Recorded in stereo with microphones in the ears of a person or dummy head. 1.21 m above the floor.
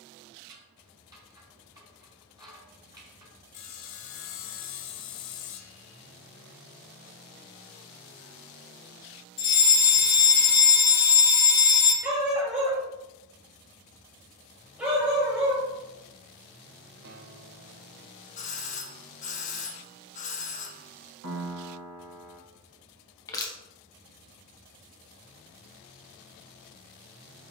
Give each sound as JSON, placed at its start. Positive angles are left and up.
{"t": 0.5, "sound": "scissors", "side_deg": -15, "distance_m": 1.6}
{"t": 3.5, "sound": "sawing", "side_deg": 55, "distance_m": 0.7}
{"t": 9.4, "sound": "a fire alarm", "side_deg": 30, "distance_m": 4.0}
{"t": 12.0, "sound": "a dog barking", "side_deg": -5, "distance_m": 2.5}
{"t": 17.0, "sound": "a guitar", "side_deg": -55, "distance_m": 1.2}
{"t": 18.4, "sound": "a doorbell", "side_deg": 35, "distance_m": 1.3}
{"t": 21.2, "sound": "a piano", "side_deg": -65, "distance_m": 2.0}
{"t": 23.3, "sound": "crushing", "side_deg": 15, "distance_m": 1.1}